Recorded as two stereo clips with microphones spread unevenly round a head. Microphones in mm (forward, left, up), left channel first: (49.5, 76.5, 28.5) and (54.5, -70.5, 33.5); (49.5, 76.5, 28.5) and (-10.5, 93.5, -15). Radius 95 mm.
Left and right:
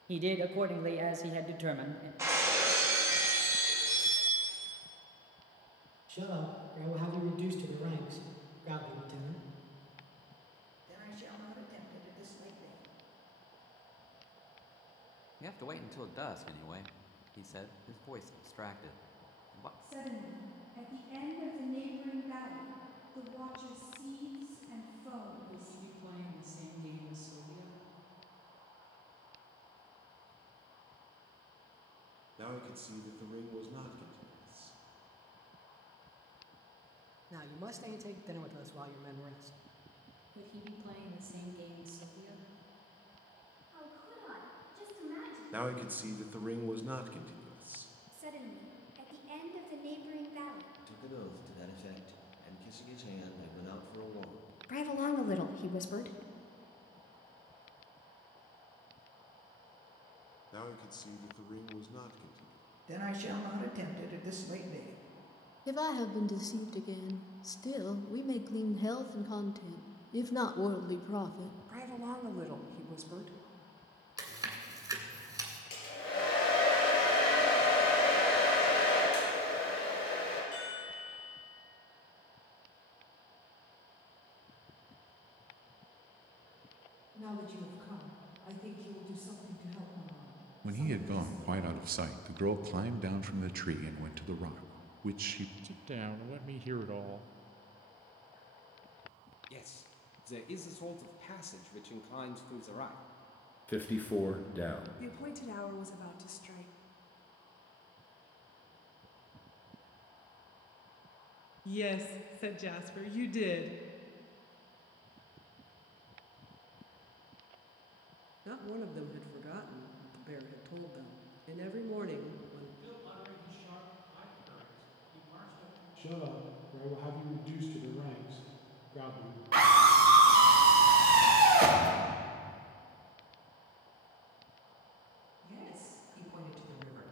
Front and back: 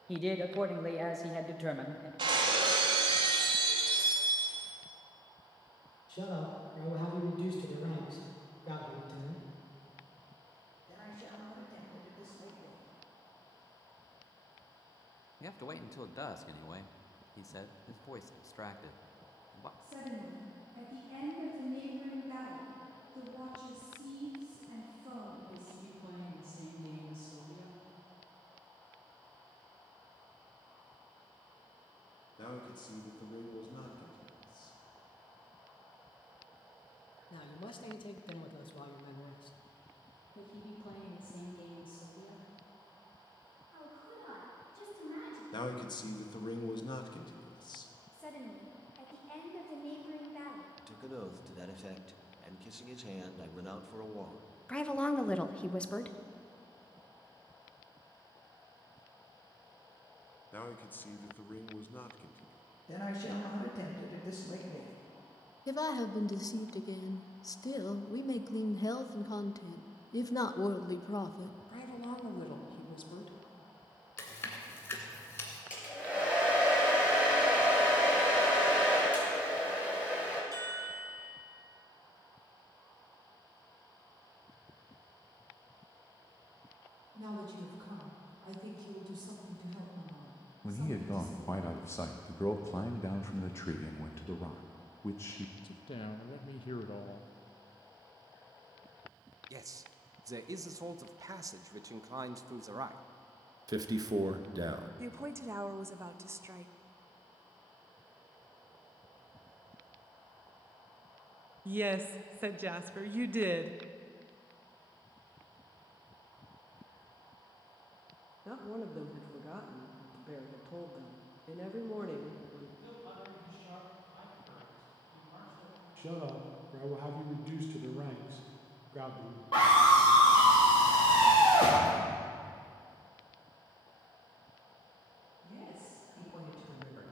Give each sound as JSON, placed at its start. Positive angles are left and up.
{"t": 0.1, "sound": "a man speaking", "azimuth_deg": -130, "distance_m": 0.6}
{"t": 2.2, "sound": "breaking glass", "azimuth_deg": -165, "distance_m": 0.7}
{"t": 6.1, "sound": "a man speaking", "azimuth_deg": -55, "distance_m": 2.5}
{"t": 10.9, "sound": "a man speaking", "azimuth_deg": -105, "distance_m": 3.0}
{"t": 15.4, "sound": "a man speaking", "azimuth_deg": 50, "distance_m": 0.6}
{"t": 19.8, "sound": "a woman speaking", "azimuth_deg": -165, "distance_m": 2.0}
{"t": 25.4, "sound": "a woman speaking", "azimuth_deg": -135, "distance_m": 3.5}
{"t": 32.4, "sound": "a man speaking", "azimuth_deg": -35, "distance_m": 1.0}
{"t": 37.3, "sound": "a man speaking", "azimuth_deg": -20, "distance_m": 1.0}
{"t": 40.3, "sound": "a woman speaking", "azimuth_deg": -70, "distance_m": 1.9}
{"t": 43.7, "sound": "a woman speaking", "azimuth_deg": 180, "distance_m": 5.0}
{"t": 45.5, "sound": "a man speaking", "azimuth_deg": -10, "distance_m": 1.1}
{"t": 48.1, "sound": "a woman speaking", "azimuth_deg": -120, "distance_m": 1.3}
{"t": 50.8, "sound": "a man speaking", "azimuth_deg": 90, "distance_m": 1.2}
{"t": 54.7, "sound": "a woman speaking", "azimuth_deg": 80, "distance_m": 0.7}
{"t": 60.5, "sound": "a man speaking", "azimuth_deg": 90, "distance_m": 0.7}
{"t": 62.9, "sound": "a man speaking", "azimuth_deg": -95, "distance_m": 1.1}
{"t": 65.7, "sound": "a woman speaking", "azimuth_deg": 25, "distance_m": 0.7}
{"t": 71.7, "sound": "a woman speaking", "azimuth_deg": -15, "distance_m": 1.2}
{"t": 74.2, "sound": "chewing", "azimuth_deg": -25, "distance_m": 1.9}
{"t": 75.7, "sound": "a hair dryer", "azimuth_deg": 90, "distance_m": 5.5}
{"t": 80.5, "sound": "a chime", "azimuth_deg": 140, "distance_m": 3.0}
{"t": 87.1, "sound": "a woman speaking", "azimuth_deg": 175, "distance_m": 2.5}
{"t": 90.6, "sound": "a man speaking", "azimuth_deg": -100, "distance_m": 0.6}
{"t": 95.6, "sound": "a man speaking", "azimuth_deg": -45, "distance_m": 0.5}
{"t": 99.5, "sound": "a man speaking", "azimuth_deg": 150, "distance_m": 0.6}
{"t": 103.7, "sound": "a man speaking", "azimuth_deg": 175, "distance_m": 0.6}
{"t": 105.0, "sound": "a woman speaking", "azimuth_deg": 125, "distance_m": 0.8}
{"t": 111.7, "sound": "a woman speaking", "azimuth_deg": 130, "distance_m": 0.5}
{"t": 118.5, "sound": "a woman speaking", "azimuth_deg": -115, "distance_m": 0.8}
{"t": 122.8, "sound": "a man speaking", "azimuth_deg": -140, "distance_m": 4.0}
{"t": 126.0, "sound": "a man speaking", "azimuth_deg": 145, "distance_m": 1.0}
{"t": 129.5, "sound": "a scream", "azimuth_deg": -85, "distance_m": 2.0}
{"t": 135.4, "sound": "a woman speaking", "azimuth_deg": -85, "distance_m": 4.0}